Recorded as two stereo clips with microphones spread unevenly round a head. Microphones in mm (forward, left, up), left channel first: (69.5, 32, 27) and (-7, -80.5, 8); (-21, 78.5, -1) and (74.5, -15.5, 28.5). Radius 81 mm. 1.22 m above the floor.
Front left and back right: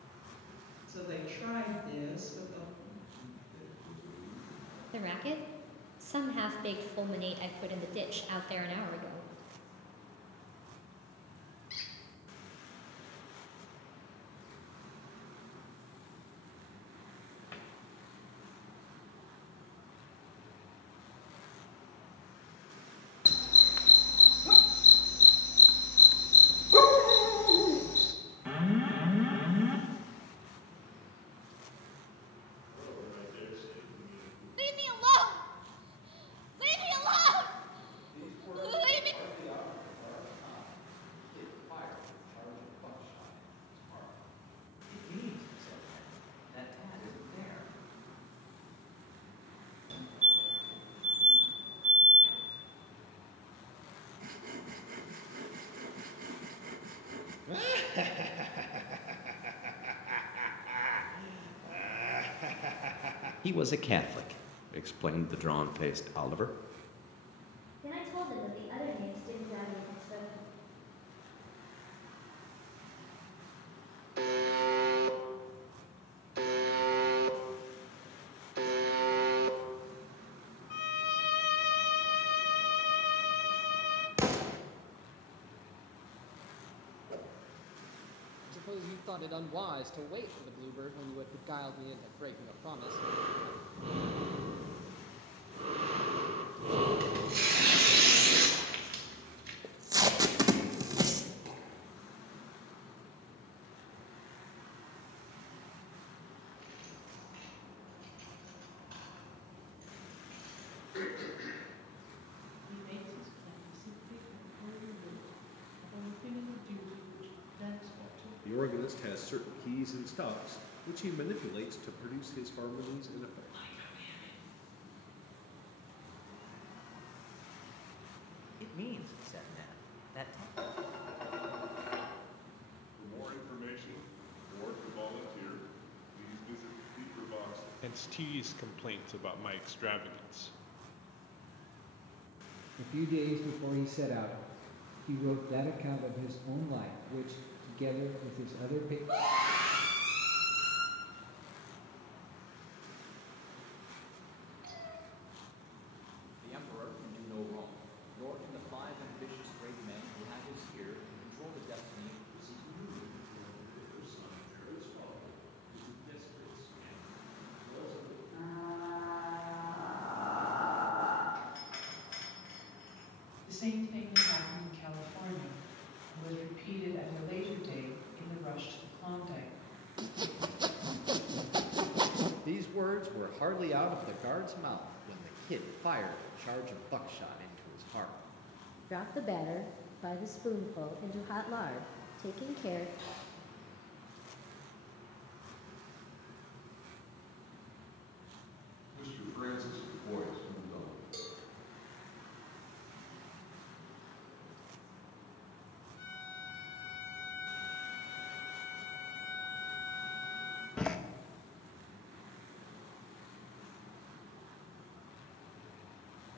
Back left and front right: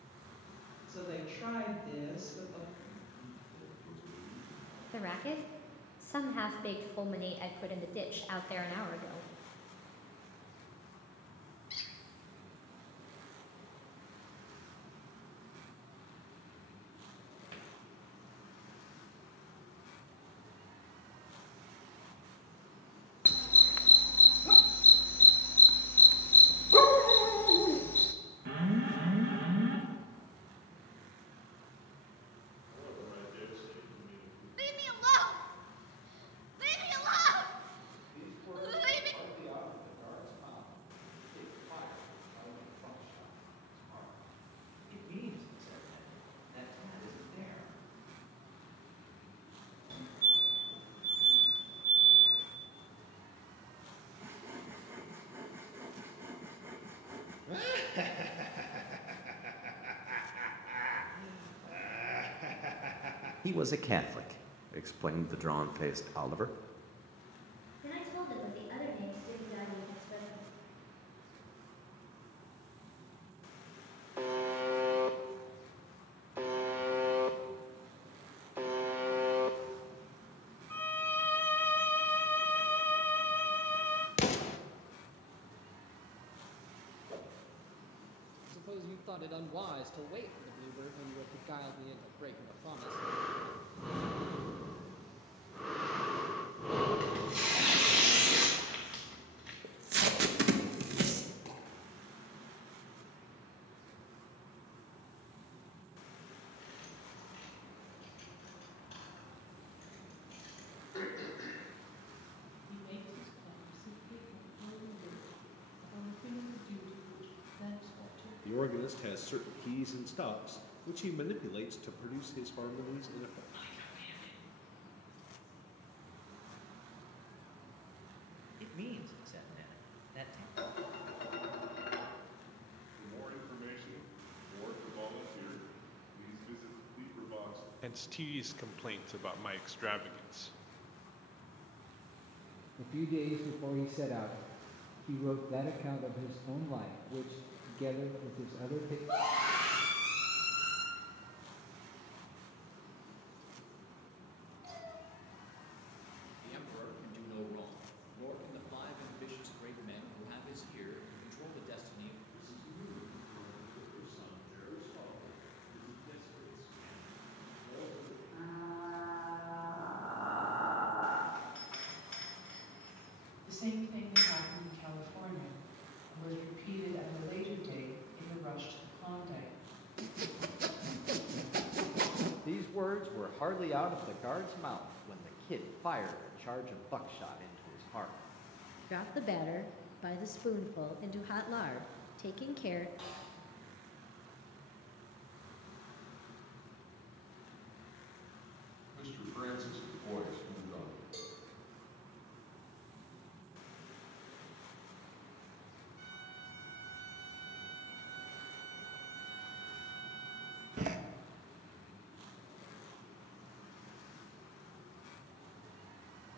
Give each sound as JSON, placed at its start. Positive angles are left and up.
{"t": 0.9, "sound": "a woman speaking", "azimuth_deg": -135, "distance_m": 3.5}
{"t": 2.8, "sound": "a man speaking", "azimuth_deg": 90, "distance_m": 2.5}
{"t": 4.9, "sound": "a woman speaking", "azimuth_deg": -155, "distance_m": 1.0}
{"t": 11.7, "sound": "a squeak", "azimuth_deg": 90, "distance_m": 1.4}
{"t": 17.5, "sound": "a cupboard door", "azimuth_deg": -10, "distance_m": 1.9}
{"t": 23.2, "sound": "a dog barking", "azimuth_deg": 50, "distance_m": 0.6}
{"t": 28.4, "sound": "an alarm", "azimuth_deg": -45, "distance_m": 1.9}
{"t": 32.7, "sound": "a man speaking", "azimuth_deg": 35, "distance_m": 4.5}
{"t": 34.6, "sound": "a shout", "azimuth_deg": -70, "distance_m": 0.6}
{"t": 38.1, "sound": "a man speaking", "azimuth_deg": 10, "distance_m": 5.5}
{"t": 44.9, "sound": "a man speaking", "azimuth_deg": -5, "distance_m": 4.0}
{"t": 49.9, "sound": "a fire alarm", "azimuth_deg": -95, "distance_m": 4.5}
{"t": 54.2, "sound": "sawing", "azimuth_deg": -125, "distance_m": 0.7}
{"t": 57.5, "sound": "laughter", "azimuth_deg": -95, "distance_m": 0.8}
{"t": 63.4, "sound": "a man speaking", "azimuth_deg": 30, "distance_m": 0.5}
{"t": 67.8, "sound": "a woman speaking", "azimuth_deg": 165, "distance_m": 2.5}
{"t": 74.2, "sound": "a buzzer", "azimuth_deg": -120, "distance_m": 0.6}
{"t": 80.7, "sound": "a violin", "azimuth_deg": 60, "distance_m": 0.6}
{"t": 84.2, "sound": "an explosion", "azimuth_deg": 160, "distance_m": 0.6}
{"t": 87.1, "sound": "a whoosh", "azimuth_deg": -105, "distance_m": 0.7}
{"t": 88.5, "sound": "a man speaking", "azimuth_deg": -100, "distance_m": 0.5}
{"t": 92.5, "sound": "breathing", "azimuth_deg": -145, "distance_m": 0.8}
{"t": 97.0, "sound": "tearing paper", "azimuth_deg": -130, "distance_m": 1.5}
{"t": 99.6, "sound": "tape being pulled", "azimuth_deg": -60, "distance_m": 0.9}
{"t": 101.5, "sound": "a dropped coin", "azimuth_deg": -165, "distance_m": 3.0}
{"t": 106.5, "sound": "cutlery clinking", "azimuth_deg": -165, "distance_m": 4.5}
{"t": 110.9, "sound": "throat clearing", "azimuth_deg": 70, "distance_m": 3.5}
{"t": 112.7, "sound": "a woman speaking", "azimuth_deg": -165, "distance_m": 2.0}
{"t": 118.5, "sound": "a man speaking", "azimuth_deg": 95, "distance_m": 0.7}
{"t": 123.5, "sound": "whispering", "azimuth_deg": 110, "distance_m": 1.8}
{"t": 128.6, "sound": "a man speaking", "azimuth_deg": -20, "distance_m": 1.2}
{"t": 130.6, "sound": "dishes clattering", "azimuth_deg": 140, "distance_m": 1.6}
{"t": 133.0, "sound": "a man speaking", "azimuth_deg": 10, "distance_m": 2.5}
{"t": 137.8, "sound": "a man speaking", "azimuth_deg": 60, "distance_m": 0.6}
{"t": 142.8, "sound": "a man speaking", "azimuth_deg": -125, "distance_m": 0.7}
{"t": 149.1, "sound": "a scream", "azimuth_deg": -145, "distance_m": 3.0}
{"t": 154.6, "sound": "a cat meowing", "azimuth_deg": -105, "distance_m": 1.0}
{"t": 156.4, "sound": "a man speaking", "azimuth_deg": 160, "distance_m": 1.4}
{"t": 162.3, "sound": "a man speaking", "azimuth_deg": -145, "distance_m": 2.0}
{"t": 168.3, "sound": "frying", "azimuth_deg": 40, "distance_m": 5.0}
{"t": 171.3, "sound": "a doorbell", "azimuth_deg": 55, "distance_m": 5.5}
{"t": 173.4, "sound": "a woman speaking", "azimuth_deg": 15, "distance_m": 6.0}
{"t": 180.0, "sound": "sawing", "azimuth_deg": -65, "distance_m": 0.5}
{"t": 182.4, "sound": "a man speaking", "azimuth_deg": -145, "distance_m": 0.8}
{"t": 188.9, "sound": "a woman speaking", "azimuth_deg": 130, "distance_m": 0.6}
{"t": 193.0, "sound": "a snare drum", "azimuth_deg": 40, "distance_m": 4.5}
{"t": 198.9, "sound": "a man speaking", "azimuth_deg": 45, "distance_m": 5.5}
{"t": 201.1, "sound": "a cowbell", "azimuth_deg": -100, "distance_m": 3.0}
{"t": 206.0, "sound": "a violin", "azimuth_deg": -5, "distance_m": 3.5}
{"t": 210.8, "sound": "a door slam", "azimuth_deg": -25, "distance_m": 0.9}